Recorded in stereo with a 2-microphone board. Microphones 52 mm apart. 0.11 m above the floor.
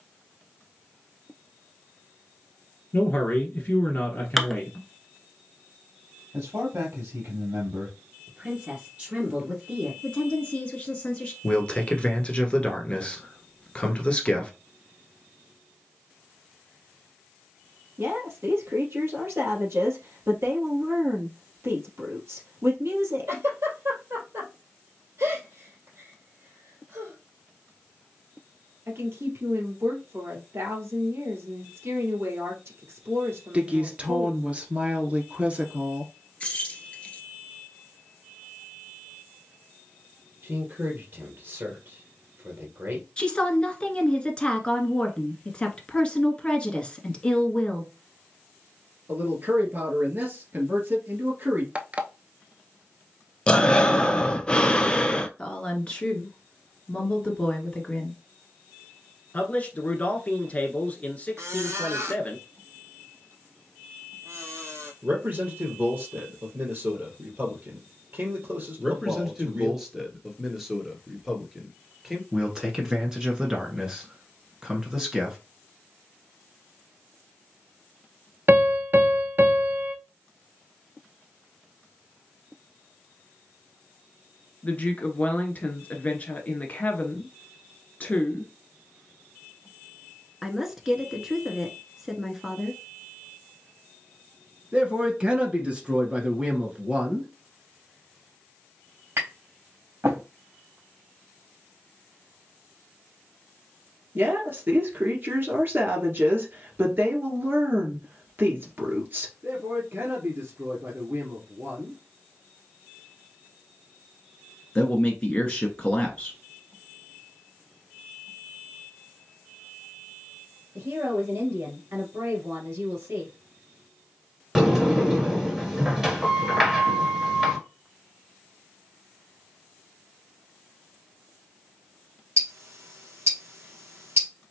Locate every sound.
2.9 s a man speaking: 30° left (ahead or behind), 1.3 m
4.4 s dishes clattering: centre (ahead or behind), 0.8 m
6.3 s a man speaking: 60° right (ahead or behind), 3.5 m
8.3 s a woman speaking: 30° right (ahead or behind), 2 m
10.0 s a woman speaking: 20° left (ahead or behind), 1.3 m
11.4 s a man speaking: 25° left (ahead or behind), 1.3 m
18.0 s a woman speaking: 55° right (ahead or behind), 2 m
23.3 s a giggle: 65° right (ahead or behind), 3.5 m
28.9 s a woman speaking: 60° right (ahead or behind), 2 m
33.5 s a woman speaking: 25° right (ahead or behind), 1.6 m
36.4 s keys jangling: 25° left (ahead or behind), 1.3 m
40.4 s a man speaking: 45° right (ahead or behind), 2 m
43.2 s a woman speaking: 20° left (ahead or behind), 1.1 m
49.1 s a man speaking: 45° right (ahead or behind), 2 m
51.8 s an alarm clock: 30° right (ahead or behind), 0.7 m
53.5 s breathing: 20° left (ahead or behind), 0.6 m
55.4 s a woman speaking: 20° left (ahead or behind), 1.4 m
59.3 s a man speaking: 25° left (ahead or behind), 1.3 m
61.4 s a squeak: 65° right (ahead or behind), 1.2 m
65.0 s a man speaking: 45° right (ahead or behind), 2.5 m
68.8 s a man speaking: 10° right (ahead or behind), 1.5 m
72.3 s a man speaking: 15° right (ahead or behind), 1.4 m
78.5 s a piano: 45° right (ahead or behind), 0.9 m
84.6 s a woman speaking: 30° left (ahead or behind), 1.2 m
90.4 s a woman speaking: 5° right (ahead or behind), 1.2 m
94.7 s a man speaking: 20° right (ahead or behind), 1.4 m
99.2 s tapping: 50° right (ahead or behind), 3 m
104.2 s a woman speaking: 45° right (ahead or behind), 2 m
109.4 s a man speaking: 45° right (ahead or behind), 1.7 m
114.8 s a man speaking: 20° left (ahead or behind), 1.1 m
120.8 s a woman speaking: 55° right (ahead or behind), 2.5 m
124.5 s a sliding door: 10° right (ahead or behind), 1.9 m
132.4 s ticking: 60° right (ahead or behind), 2.5 m